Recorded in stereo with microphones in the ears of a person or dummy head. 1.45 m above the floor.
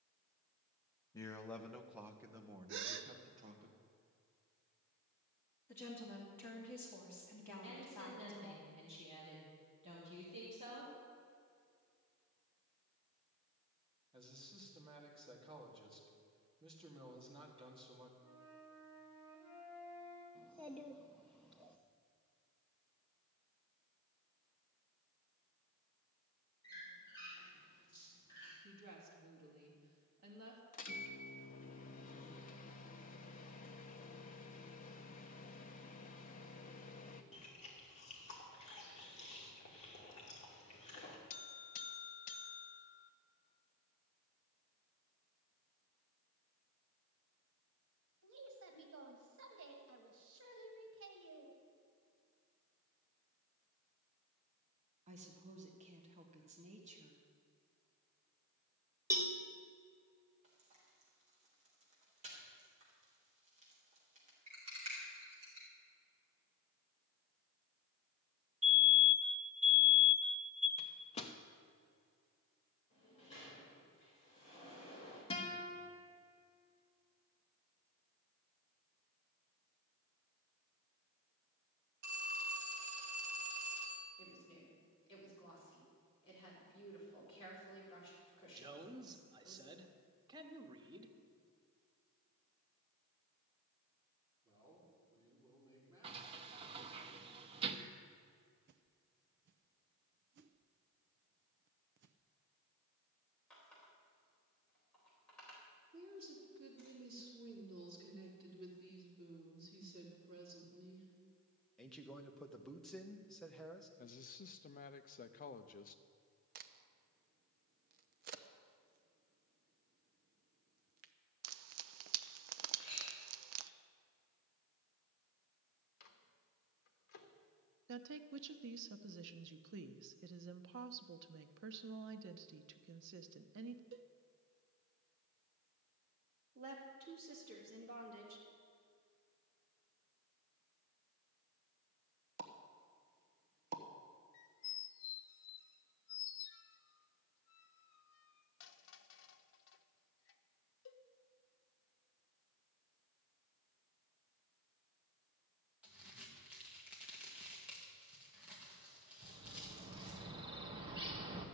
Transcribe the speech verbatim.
Near eleven o'clock in the morning we cut the tropical The gentleman turned his horse and Annie galloped said back to the nothing, and she added, "Don't you think so?" As a systematic psychologist, Mister Mill has not done so much He dressed moodily and left Please let me go, and someday I will surely repay you. I suppose it can't help its nature. It was new. It was glossy. It had beautiful, carefully brushed cushions. Jones, I said, can't you read? Well, we will make magic. "There's a good many swindles connected with these booms," he said presently. "Ain't you going to put the boots in?" said Harris. As a systematic psychologist, Now take which of these suppositions you please. It is impossible to make personal identity to consist in anything. Left two sisters in bondage.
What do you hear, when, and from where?
1.1 s a man speaking: 15° left (ahead or behind), 1.0 m; by 3.7 s 45° right (ahead or behind), 1.5 m
2.7 s a gasp: 65° right (ahead or behind), 0.7 m
5.7 s a woman speaking: 10° left (ahead or behind), 3 m
7.6 s a woman speaking: 40° right (ahead or behind), 3.5 m
14.1 s a man speaking: 30° right (ahead or behind), 2.5 m
18.2 s a flute: 15° right (ahead or behind), 4 m
20.4 s a child speaking: centre (ahead or behind), 0.7 m
26.6 s a squeak: 20° left (ahead or behind), 4.5 m
28.6 s a woman speaking: 50° right (ahead or behind), 3 m
30.7 s a microwave: 40° left (ahead or behind), 0.8 m
37.3 s chewing: 30° left (ahead or behind), 2 m
41.3 s a buzzer: 45° left (ahead or behind), 0.9 m
48.2 s a woman speaking: 75° right (ahead or behind), 1.7 m
55.1 s a woman speaking: 40° right (ahead or behind), 1.6 m
59.1 s a cowbell: 20° right (ahead or behind), 1.1 m
60.4 s frying: 40° right (ahead or behind), 3.5 m
64.5 s a rattle: 35° right (ahead or behind), 4.5 m
68.6 s a fire alarm: 65° right (ahead or behind), 3 m
70.8 s a microwave: 30° left (ahead or behind), 0.9 m
72.9 s a sliding door: 30° left (ahead or behind), 4 m
75.3 s a guitar: 25° left (ahead or behind), 1.5 m
82.0 s a phone ringing: 75° right (ahead or behind), 3.5 m
84.2 s a woman speaking: 25° left (ahead or behind), 4.5 m
88.5 s a man speaking: 20° right (ahead or behind), 1.0 m
94.4 s a man speaking: 25° right (ahead or behind), 4.5 m
96.0 s a sliding door: 25° right (ahead or behind), 0.7 m
98.7 s a whoosh: 65° right (ahead or behind), 0.5 m
103.5 s a running tap: 5° left (ahead or behind), 4 m
105.9 s a woman speaking: 50° right (ahead or behind), 4 m
111.8 s a man speaking: centre (ahead or behind), 1.0 m
114.0 s a man speaking: 40° left (ahead or behind), 0.6 m
116.5 s a crack: 45° right (ahead or behind), 0.6 m
121.4 s frying: 85° right, 0.5 m
122.8 s a clink: 35° left (ahead or behind), 4 m
126.0 s a microwave: 50° left (ahead or behind), 1.3 m
127.9 s a woman speaking: 60° right (ahead or behind), 0.8 m
133.9 s a cowbell: 55° right (ahead or behind), 0.6 m
136.6 s a woman speaking: 50° right (ahead or behind), 3 m
142.4 s a pop: 50° right (ahead or behind), 1.1 m
144.3 s a squeak: 65° left (ahead or behind), 0.8 m
150.8 s a cowbell: 80° left, 0.8 m
155.8 s a crack: 5° right (ahead or behind), 2 m
159.2 s a bird: 30° right (ahead or behind), 1.3 m